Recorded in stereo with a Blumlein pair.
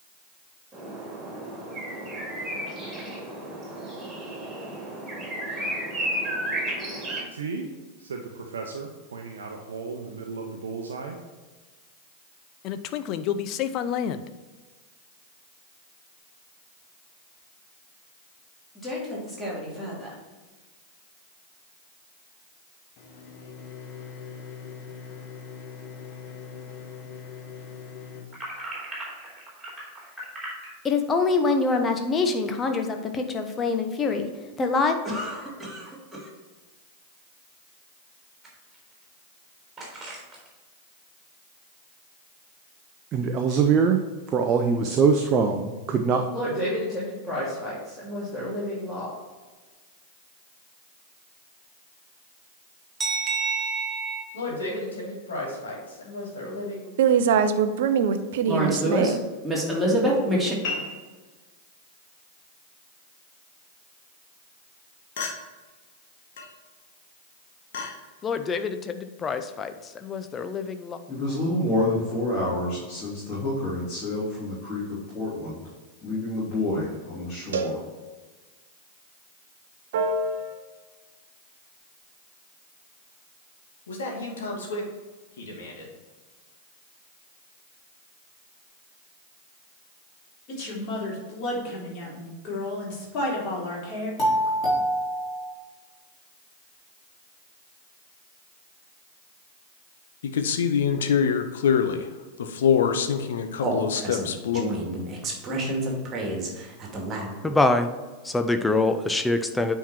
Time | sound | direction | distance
0.7 | a bird | 20° right | 3 m
7.3 | a man speaking | 65° right | 0.8 m
12.6 | a man speaking | 40° left | 0.5 m
18.8 | a woman speaking | 10° left | 3.5 m
23.0 | a microwave | 45° left | 1.4 m
28.3 | keys jangling | 15° right | 3.5 m
30.9 | a woman speaking | 20° left | 1.0 m
35.0 | a cough | straight ahead | 3 m
38.4 | crushing | 15° right | 3.5 m
43.1 | a man speaking | 30° right | 0.7 m
46.3 | a woman speaking | 10° left | 3 m
53.0 | a bell | 15° right | 1.3 m
54.3 | a woman speaking | 65° left | 3 m
57.0 | a woman speaking | 55° right | 0.6 m
58.5 | a woman speaking | 5° right | 2.5 m
60.6 | a piano | 40° left | 4 m
65.2 | a clink | 55° left | 1.6 m
68.2 | a woman speaking | 20° left | 0.6 m
71.1 | a man speaking | 20° left | 3 m
77.5 | a cowbell | 65° right | 0.7 m
79.9 | a piano | 55° right | 1.0 m
83.9 | a man speaking | 65° left | 2.5 m
90.5 | a woman speaking | 40° left | 3.5 m
94.2 | a doorbell | 30° left | 4 m
100.2 | a man speaking | 60° left | 0.6 m
103.6 | a man speaking | 30° right | 2 m
107.4 | a man speaking | 5° left | 0.6 m